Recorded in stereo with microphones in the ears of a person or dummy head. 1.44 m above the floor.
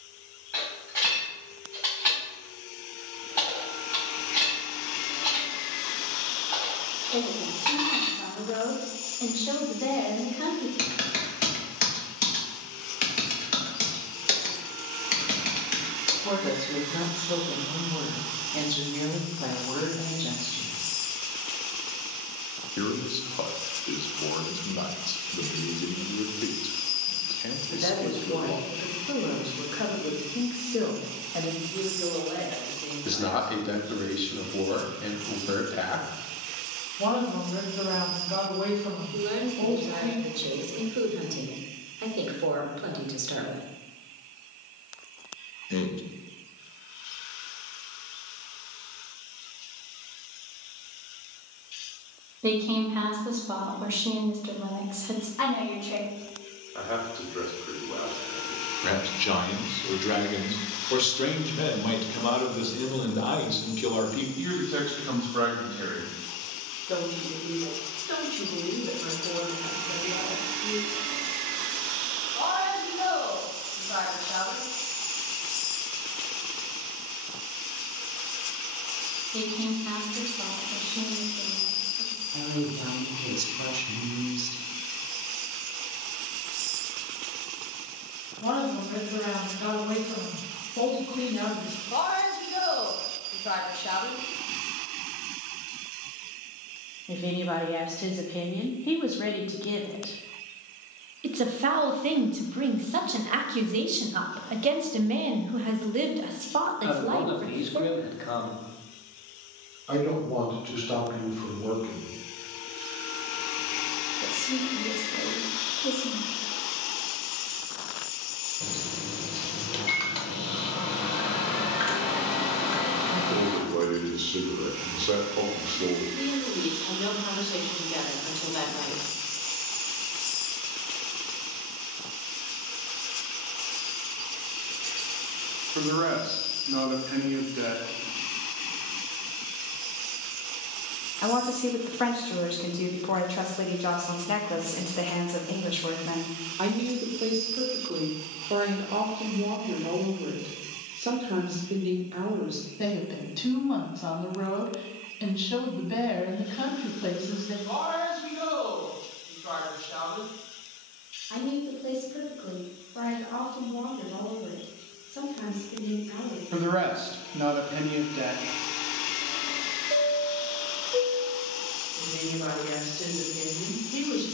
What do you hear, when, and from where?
0.5 s a dropped coin: 5° left (ahead or behind), 1.5 m
7.1 s a woman speaking: 15° left (ahead or behind), 1.5 m
10.8 s typing on a keyboard: 40° left (ahead or behind), 0.7 m
16.2 s a woman speaking: 75° left (ahead or behind), 1.5 m
22.8 s a man speaking: 60° left (ahead or behind), 0.5 m
27.7 s a woman speaking: 60° left (ahead or behind), 1.1 m
31.6 s a man speaking: 15° left (ahead or behind), 1.2 m
33.0 s a man speaking: 35° left (ahead or behind), 1.0 m
37.0 s a woman speaking: 90° left, 1.2 m
39.1 s a woman speaking: 65° right (ahead or behind), 0.7 m
45.7 s a man speaking: 65° left (ahead or behind), 0.6 m
52.4 s a woman speaking: 15° right (ahead or behind), 0.8 m
55.4 s a woman speaking: 70° left (ahead or behind), 1.3 m
56.8 s a man speaking: 20° left (ahead or behind), 1.5 m
58.8 s a man speaking: 45° left (ahead or behind), 0.7 m
64.4 s a man speaking: 20° right (ahead or behind), 0.8 m
66.9 s a woman speaking: 75° left (ahead or behind), 1.3 m
72.3 s a woman speaking: 35° left (ahead or behind), 1.3 m
79.3 s a woman speaking: 5° left (ahead or behind), 1.2 m
82.3 s a woman speaking: 65° right (ahead or behind), 0.7 m
88.4 s a woman speaking: 40° left (ahead or behind), 1.1 m
91.9 s a woman speaking: 40° left (ahead or behind), 0.6 m
97.1 s a woman speaking: 10° left (ahead or behind), 0.5 m
101.2 s a woman speaking: 40° right (ahead or behind), 0.5 m
106.8 s a man speaking: 60° left (ahead or behind), 0.8 m
109.9 s a man speaking: 5° left (ahead or behind), 1.1 m
114.2 s a woman speaking: 40° left (ahead or behind), 0.8 m
118.6 s a microwave: 40° left (ahead or behind), 0.9 m
123.0 s a man speaking: 70° right (ahead or behind), 0.6 m
126.2 s a woman speaking: 55° left (ahead or behind), 1.4 m
135.8 s a man speaking: 55° right (ahead or behind), 0.6 m
141.2 s a woman speaking: 25° left (ahead or behind), 0.6 m
146.6 s a woman speaking: 35° right (ahead or behind), 0.6 m
152.8 s a woman speaking: 25° left (ahead or behind), 1.0 m
157.7 s a woman speaking: 45° left (ahead or behind), 1.9 m
161.3 s a woman speaking: 85° left, 1.4 m
166.5 s a man speaking: 35° right (ahead or behind), 0.5 m
169.9 s a chime: 15° right (ahead or behind), 0.5 m
172.0 s a woman speaking: 30° left (ahead or behind), 1.6 m